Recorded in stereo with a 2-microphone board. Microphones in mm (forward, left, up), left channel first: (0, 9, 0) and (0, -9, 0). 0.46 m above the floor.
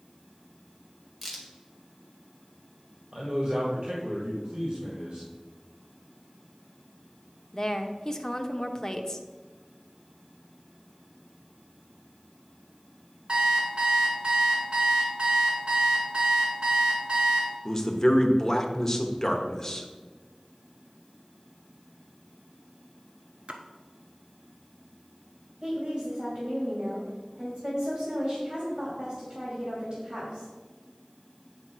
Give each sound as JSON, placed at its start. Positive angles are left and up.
{"t": 1.2, "sound": "a crack", "side_deg": -5, "distance_m": 2.0}
{"t": 3.1, "sound": "a man speaking", "side_deg": -50, "distance_m": 1.8}
{"t": 7.5, "sound": "a woman speaking", "side_deg": 25, "distance_m": 0.7}
{"t": 13.3, "sound": "an alarm clock", "side_deg": -55, "distance_m": 1.9}
{"t": 17.6, "sound": "a man speaking", "side_deg": 20, "distance_m": 1.2}
{"t": 23.5, "sound": "a splash", "side_deg": -70, "distance_m": 1.0}
{"t": 25.6, "sound": "a woman speaking", "side_deg": -55, "distance_m": 2.5}